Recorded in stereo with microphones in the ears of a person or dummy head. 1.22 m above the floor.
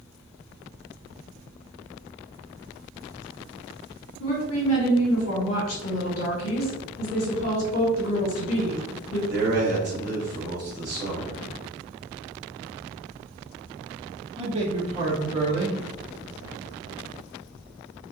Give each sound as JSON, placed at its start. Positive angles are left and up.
{"t": 4.2, "sound": "a woman speaking", "side_deg": 80, "distance_m": 1.2}
{"t": 9.3, "sound": "a man speaking", "side_deg": -50, "distance_m": 0.9}
{"t": 14.4, "sound": "a man speaking", "side_deg": -35, "distance_m": 0.6}